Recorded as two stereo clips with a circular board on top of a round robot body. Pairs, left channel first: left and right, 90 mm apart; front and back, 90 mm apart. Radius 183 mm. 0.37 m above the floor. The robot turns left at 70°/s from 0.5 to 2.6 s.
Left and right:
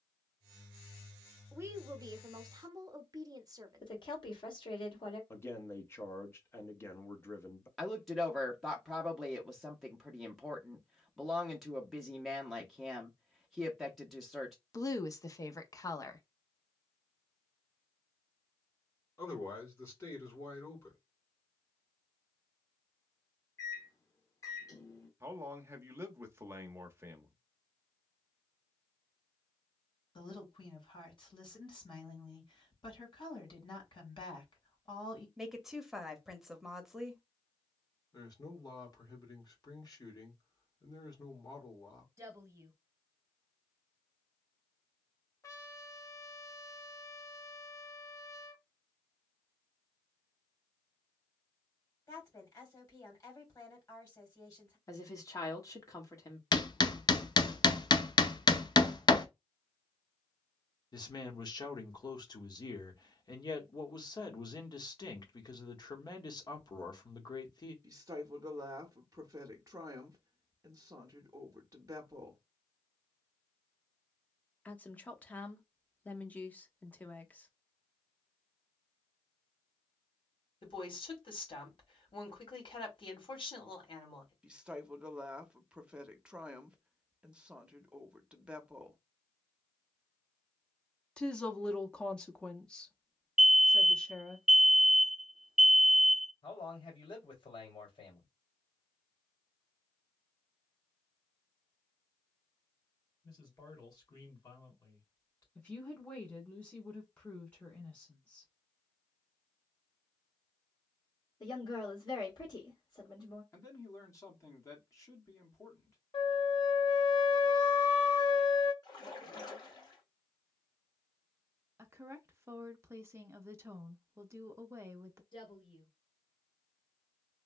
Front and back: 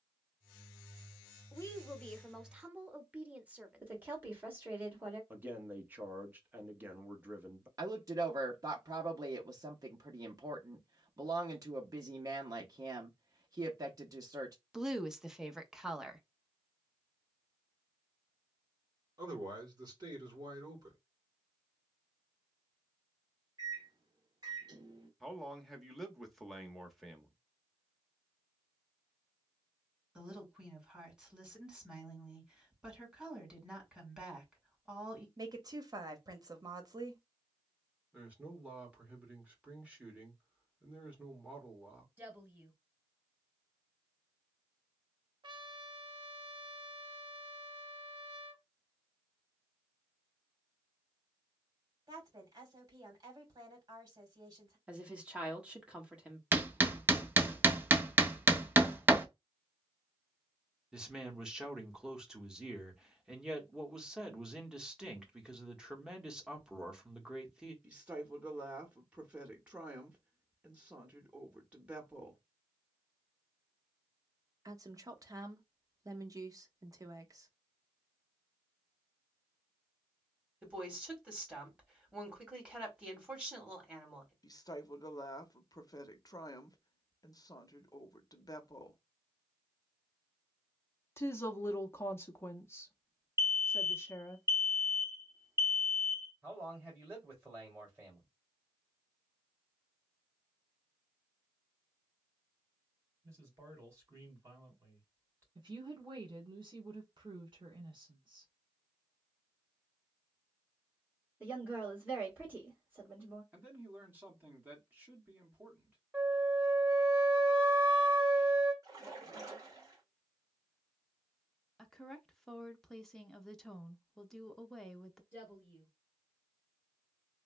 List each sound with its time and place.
1.5 s a woman speaking: 35° right, 1.0 m; by 3.9 s 110° right, 1.0 m
3.8 s a woman speaking: 110° left, 2.0 m
5.3 s a man speaking: 130° left, 1.1 m
7.8 s a woman speaking: straight behind, 0.9 m
14.7 s a woman speaking: 100° left, 0.9 m
19.2 s a man speaking: 145° left, 2.5 m
23.6 s a microwave: 140° left, 1.3 m
25.2 s a man speaking: 90° right, 1.1 m
30.1 s a woman speaking: 100° left, 2.5 m
35.4 s a woman speaking: 175° right, 1.2 m
38.1 s a man speaking: 110° left, 2.0 m
42.2 s a woman speaking: 125° right, 1.5 m
45.4 s a trumpet: 145° left, 0.6 m
52.1 s a woman speaking: 135° left, 2.5 m
54.9 s a woman speaking: 110° left, 1.5 m
56.5 s hammering: 115° left, 0.8 m
60.9 s a man speaking: 100° left, 1.4 m
67.8 s a woman speaking: 110° right, 1.1 m
74.7 s a woman speaking: 155° left, 1.0 m
80.6 s a woman speaking: 105° left, 2 m
84.4 s a woman speaking: 15° right, 0.9 m
91.2 s a woman speaking: 20° left, 0.9 m
93.4 s a fire alarm: 165° right, 2 m
96.4 s a man speaking: 110° left, 2.5 m
103.2 s a man speaking: 130° left, 2.5 m
105.5 s a woman speaking: 155° left, 1.7 m
111.4 s a woman speaking: 115° left, 1.9 m
113.5 s a man speaking: 125° left, 1.8 m
116.1 s a flute: 115° left, 1.8 m
118.8 s a splash: 130° left, 1.8 m
121.8 s a woman speaking: 80° right, 0.8 m
125.3 s a woman speaking: 105° left, 1.8 m